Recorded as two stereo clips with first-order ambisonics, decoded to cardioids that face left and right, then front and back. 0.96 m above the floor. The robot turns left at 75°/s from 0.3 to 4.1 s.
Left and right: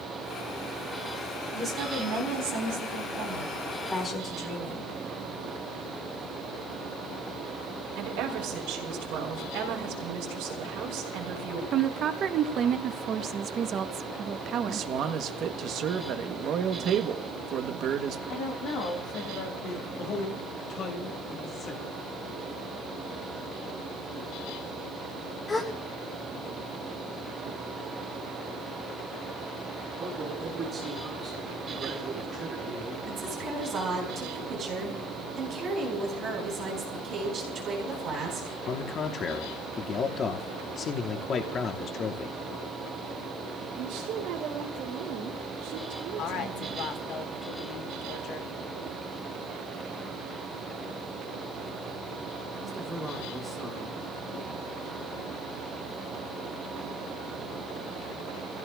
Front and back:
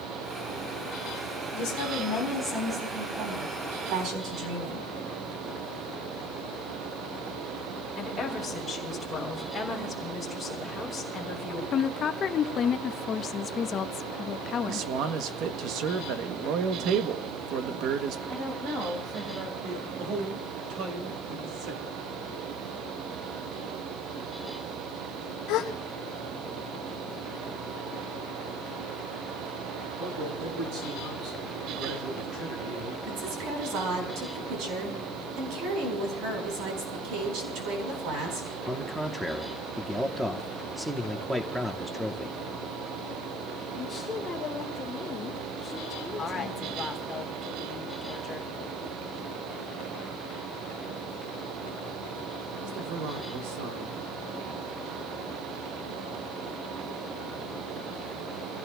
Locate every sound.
1.5 s a woman speaking: 10° right, 3.5 m; by 4.9 s 155° left, 3.5 m
8.0 s a woman speaking: 85° right, 4 m
11.7 s a woman speaking: 50° right, 0.6 m
14.7 s a man speaking: 140° right, 0.8 m
18.3 s a woman speaking: 140° left, 5.5 m
19.6 s a man speaking: 145° left, 1.7 m
25.5 s a gasp: 15° left, 1.3 m
30.0 s a man speaking: 155° right, 6.5 m
33.0 s a woman speaking: 145° right, 4 m
38.7 s a man speaking: 100° left, 0.8 m
43.7 s a woman speaking: 75° right, 2.5 m
46.2 s a woman speaking: 70° left, 1.3 m
52.6 s a man speaking: 175° left, 3 m